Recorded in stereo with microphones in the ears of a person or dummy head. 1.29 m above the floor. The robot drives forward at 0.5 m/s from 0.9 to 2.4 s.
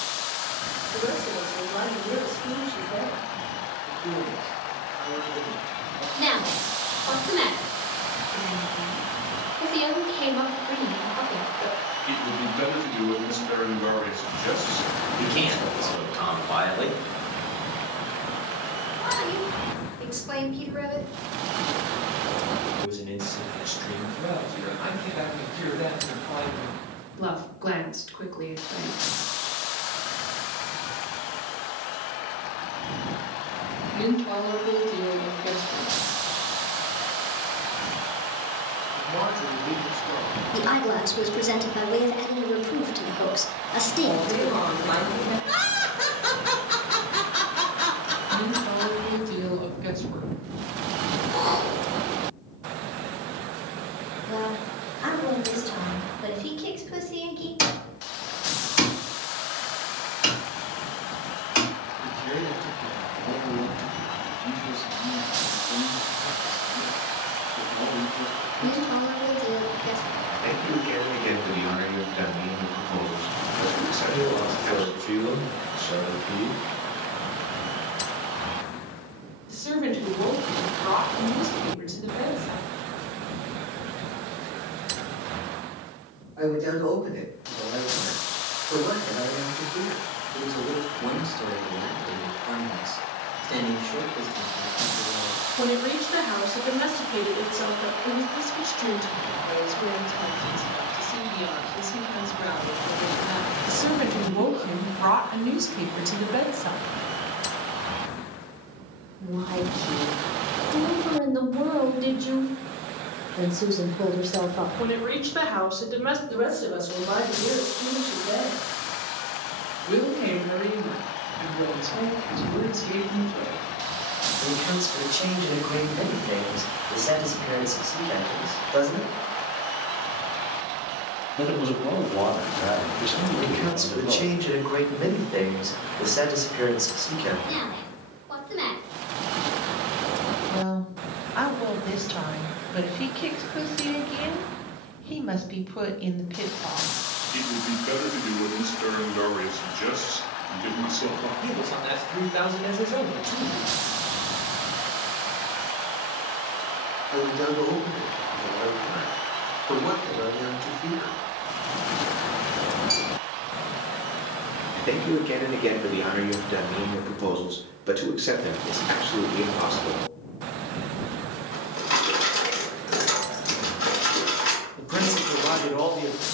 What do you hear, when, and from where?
0.9 s a woman speaking: centre (ahead or behind), 0.9 m
3.9 s a man speaking: 25° right (ahead or behind), 1.2 m
6.2 s a woman speaking: 5° left (ahead or behind), 1.5 m
12.1 s a man speaking: 10° right (ahead or behind), 1.7 m
15.2 s a man speaking: 5° left (ahead or behind), 0.9 m
19.0 s a woman speaking: 10° left (ahead or behind), 1.4 m
22.8 s a man speaking: 30° right (ahead or behind), 1.8 m
24.2 s a man speaking: 15° right (ahead or behind), 1.8 m
27.2 s a woman speaking: 65° left (ahead or behind), 1.2 m
33.9 s a woman speaking: 35° left (ahead or behind), 0.8 m
39.0 s a man speaking: 40° right (ahead or behind), 1.0 m
40.5 s a woman speaking: 40° left (ahead or behind), 0.6 m
44.0 s a woman speaking: 45° right (ahead or behind), 1.3 m
45.5 s laughter: 35° left (ahead or behind), 0.7 m
48.3 s a woman speaking: 60° right (ahead or behind), 0.6 m
51.2 s a whoosh: 35° right (ahead or behind), 1.1 m
54.3 s a woman speaking: 10° right (ahead or behind), 1.7 m
57.6 s an alarm clock: 55° left (ahead or behind), 0.9 m
62.0 s a man speaking: 85° left, 0.9 m
68.6 s a woman speaking: 65° left (ahead or behind), 1.1 m
70.3 s a man speaking: 25° right (ahead or behind), 2.0 m
73.9 s a man speaking: 5° left (ahead or behind), 1.6 m
79.5 s a woman speaking: 25° right (ahead or behind), 1.6 m
86.4 s a man speaking: 20° right (ahead or behind), 1.4 m
90.3 s a man speaking: 25° left (ahead or behind), 1.2 m
95.6 s a woman speaking: 30° right (ahead or behind), 1.9 m
98.0 s a woman speaking: 70° left (ahead or behind), 0.9 m
103.7 s a woman speaking: 75° right (ahead or behind), 0.5 m
109.2 s a woman speaking: 15° right (ahead or behind), 0.5 m
114.8 s a woman speaking: 15° right (ahead or behind), 0.7 m
116.3 s a woman speaking: 25° right (ahead or behind), 1.1 m
119.9 s a woman speaking: 70° left (ahead or behind), 1.2 m
124.4 s a man speaking: 20° right (ahead or behind), 1.6 m
131.4 s a man speaking: 5° left (ahead or behind), 0.6 m
133.4 s a man speaking: 10° right (ahead or behind), 0.9 m
137.4 s a woman speaking: 25° right (ahead or behind), 1.6 m
140.5 s a woman speaking: 10° left (ahead or behind), 0.5 m
147.3 s a man speaking: 70° left (ahead or behind), 1.0 m
151.4 s a man speaking: 35° right (ahead or behind), 0.8 m
157.1 s a man speaking: centre (ahead or behind), 1.0 m
162.9 s a bell: 30° left (ahead or behind), 0.8 m
164.8 s a man speaking: 30° right (ahead or behind), 0.8 m
171.5 s a drawer: 60° left (ahead or behind), 1.0 m
174.8 s a man speaking: 10° left (ahead or behind), 1.0 m